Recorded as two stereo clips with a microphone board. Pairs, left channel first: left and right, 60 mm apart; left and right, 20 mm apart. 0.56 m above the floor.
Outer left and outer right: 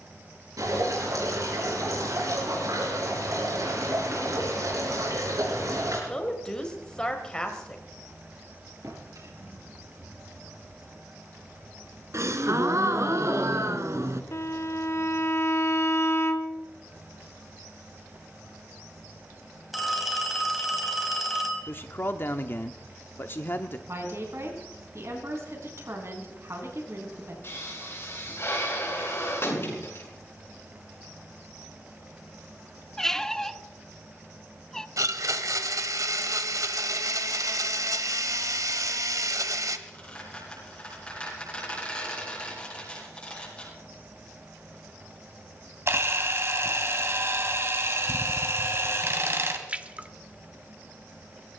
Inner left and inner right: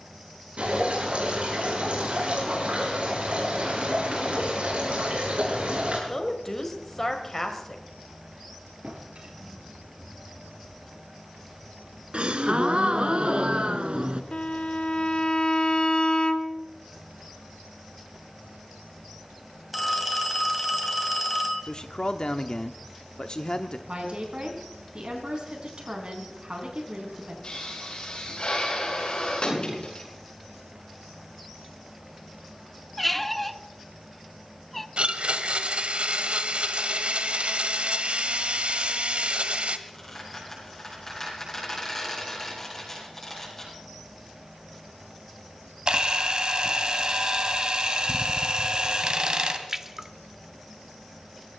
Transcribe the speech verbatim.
So just sarcastic. Ah. So she crawled down again, but she hadn't... By daybreak, the emperors had determined how to get rid of Tibet.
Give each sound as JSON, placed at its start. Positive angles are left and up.
{"t": 0.6, "sound": "dripping", "side_deg": -80, "distance_m": 8.0}
{"t": 6.1, "sound": "a woman speaking", "side_deg": 15, "distance_m": 2.0}
{"t": 8.8, "sound": "a drawer", "side_deg": -80, "distance_m": 5.5}
{"t": 12.1, "sound": "a gasp", "side_deg": -60, "distance_m": 1.3}
{"t": 14.3, "sound": "a violin", "side_deg": 55, "distance_m": 1.3}
{"t": 19.7, "sound": "a phone ringing", "side_deg": 0, "distance_m": 2.5}
{"t": 21.7, "sound": "a man speaking", "side_deg": 40, "distance_m": 0.9}
{"t": 23.9, "sound": "a woman speaking", "side_deg": -55, "distance_m": 4.5}
{"t": 27.4, "sound": "a pop", "side_deg": 45, "distance_m": 6.5}
{"t": 33.0, "sound": "a squeak", "side_deg": 5, "distance_m": 0.6}
{"t": 35.0, "sound": "a blender", "side_deg": -70, "distance_m": 1.2}
{"t": 39.9, "sound": "a squeak", "side_deg": 20, "distance_m": 8.0}
{"t": 45.9, "sound": "a camera shutter", "side_deg": -50, "distance_m": 1.8}
{"t": 49.7, "sound": "a splash", "side_deg": -20, "distance_m": 0.8}